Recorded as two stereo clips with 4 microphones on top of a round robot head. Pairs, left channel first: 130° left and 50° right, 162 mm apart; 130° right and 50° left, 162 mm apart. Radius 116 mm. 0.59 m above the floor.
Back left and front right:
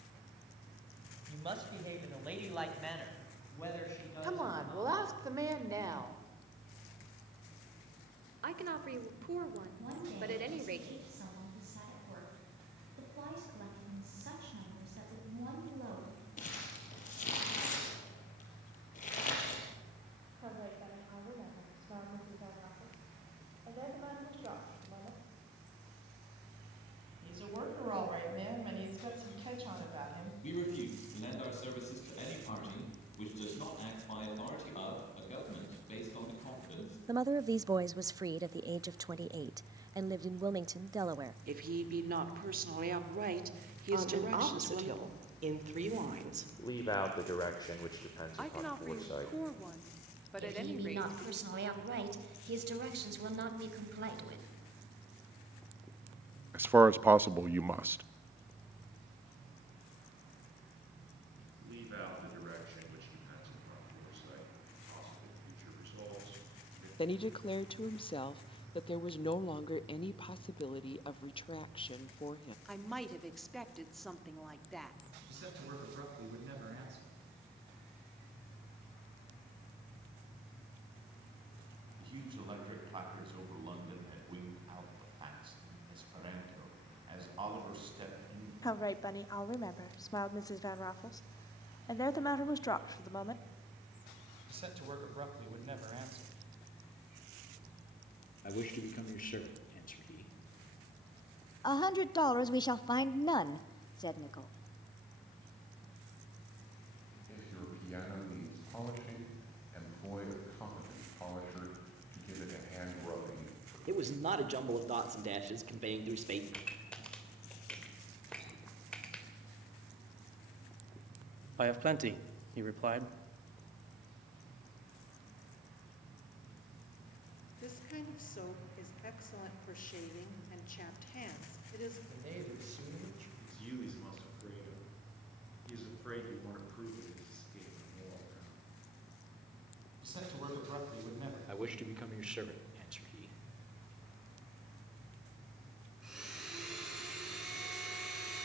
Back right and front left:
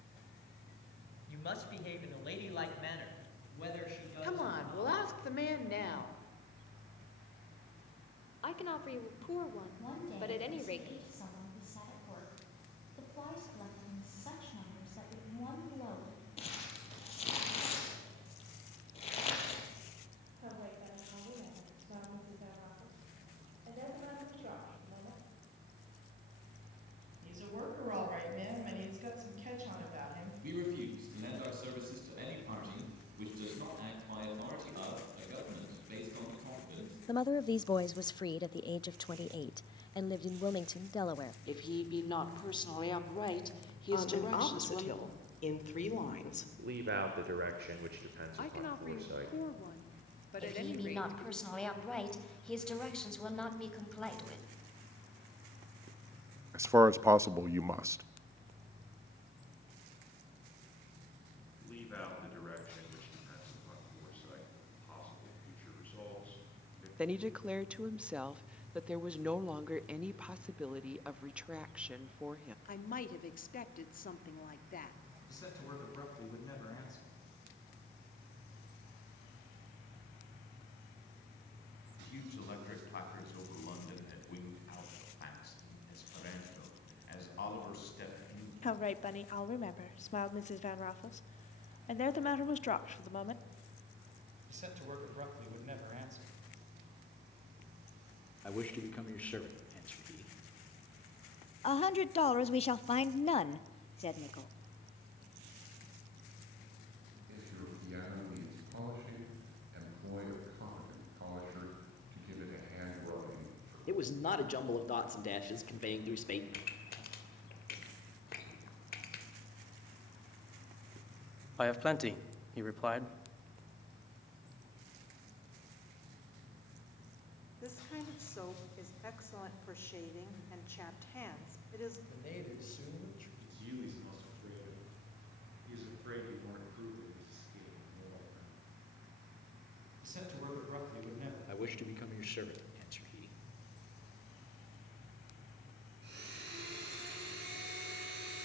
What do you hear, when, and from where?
1.3 s a woman speaking: 105° right, 4 m; by 4.9 s 165° right, 6.5 m
4.2 s a woman speaking: 120° right, 2.5 m
8.4 s a woman speaking: 75° right, 2 m
9.8 s a woman speaking: 70° right, 4 m
16.4 s crumpling: 175° left, 5.5 m
20.4 s a woman speaking: 10° left, 4 m
27.2 s a woman speaking: 10° left, 6 m
30.4 s a man speaking: 85° left, 7.5 m
37.1 s a woman speaking: 95° right, 0.6 m
41.5 s a woman speaking: 70° right, 2.0 m
43.9 s a woman speaking: 90° right, 2.5 m
46.6 s a man speaking: 65° left, 2.0 m
48.4 s a woman speaking: 145° right, 1.8 m
50.4 s a woman speaking: 45° right, 3.5 m
56.5 s a man speaking: 10° left, 0.7 m
61.6 s a man speaking: 50° right, 9.5 m
67.0 s a woman speaking: 130° left, 0.9 m
72.7 s a woman speaking: 140° right, 1.6 m
75.3 s a man speaking: 60° right, 9 m
82.0 s a man speaking: 110° right, 6 m
88.6 s a woman speaking: 165° right, 1.2 m
94.5 s a man speaking: 5° left, 4 m
98.4 s a man speaking: 150° left, 2 m
101.6 s a woman speaking: 170° right, 0.8 m
107.3 s a man speaking: 55° left, 4 m
113.9 s a man speaking: 95° right, 1.7 m
116.5 s a pop: 145° right, 3 m
121.6 s a man speaking: 45° right, 1.3 m
127.6 s a woman speaking: 155° left, 2.5 m
132.1 s a man speaking: 95° right, 4.5 m
133.4 s a man speaking: 45° left, 8.5 m
140.0 s a man speaking: 10° left, 6 m
141.5 s a man speaking: 135° right, 2.5 m
146.0 s a blender: 35° left, 9 m